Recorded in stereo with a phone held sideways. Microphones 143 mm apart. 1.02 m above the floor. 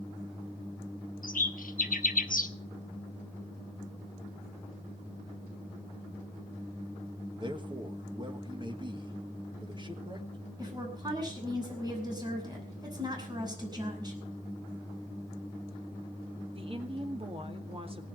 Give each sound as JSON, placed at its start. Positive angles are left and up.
{"t": 1.2, "sound": "a bird", "side_deg": 75, "distance_m": 1.2}
{"t": 7.3, "sound": "a man speaking", "side_deg": -35, "distance_m": 1.6}
{"t": 10.6, "sound": "a woman speaking", "side_deg": -30, "distance_m": 6.0}
{"t": 16.5, "sound": "a woman speaking", "side_deg": -40, "distance_m": 1.9}